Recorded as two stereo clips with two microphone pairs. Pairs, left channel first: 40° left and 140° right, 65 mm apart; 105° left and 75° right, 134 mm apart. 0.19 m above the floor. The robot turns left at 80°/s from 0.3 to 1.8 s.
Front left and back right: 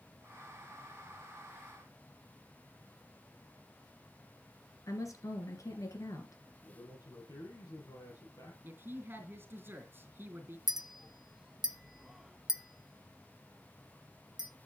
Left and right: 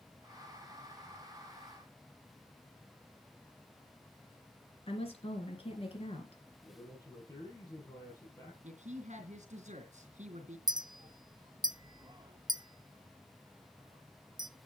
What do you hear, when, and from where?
4.9 s a woman speaking: 65° left, 3 m
6.6 s a man speaking: 40° left, 6 m
8.6 s a woman speaking: 90° right, 3 m
10.7 s a clink: 60° right, 0.6 m